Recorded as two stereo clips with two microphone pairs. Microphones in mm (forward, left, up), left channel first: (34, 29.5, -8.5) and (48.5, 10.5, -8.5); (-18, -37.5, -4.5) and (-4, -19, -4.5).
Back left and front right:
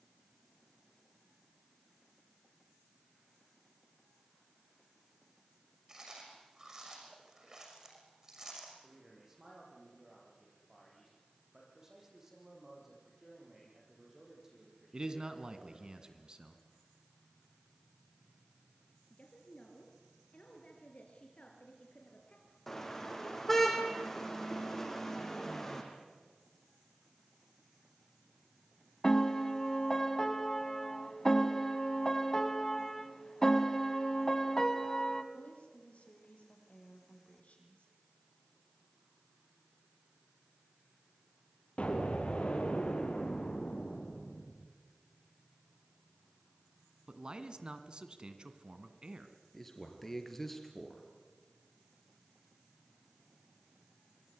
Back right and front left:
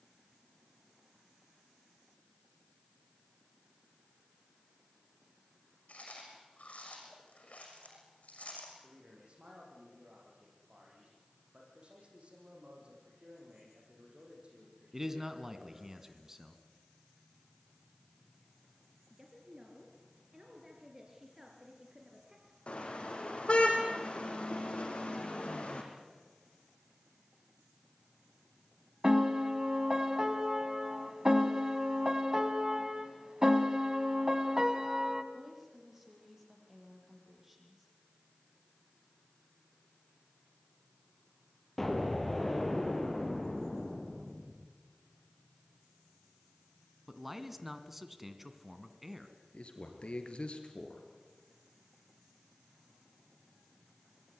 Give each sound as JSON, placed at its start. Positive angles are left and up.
{"t": 5.9, "sound": "chewing", "azimuth_deg": -120, "distance_m": 6.5}
{"t": 8.8, "sound": "a man speaking", "azimuth_deg": 15, "distance_m": 9.5}
{"t": 14.9, "sound": "a man speaking", "azimuth_deg": -15, "distance_m": 2.5}
{"t": 19.1, "sound": "a woman speaking", "azimuth_deg": 120, "distance_m": 3.5}
{"t": 22.7, "sound": "a car horn", "azimuth_deg": -160, "distance_m": 4.5}
{"t": 29.0, "sound": "a piano", "azimuth_deg": 85, "distance_m": 1.7}
{"t": 35.3, "sound": "a woman speaking", "azimuth_deg": 130, "distance_m": 7.0}
{"t": 41.8, "sound": "an explosion", "azimuth_deg": 150, "distance_m": 3.5}
{"t": 47.1, "sound": "a man speaking", "azimuth_deg": -30, "distance_m": 2.0}
{"t": 49.5, "sound": "a man speaking", "azimuth_deg": -160, "distance_m": 3.5}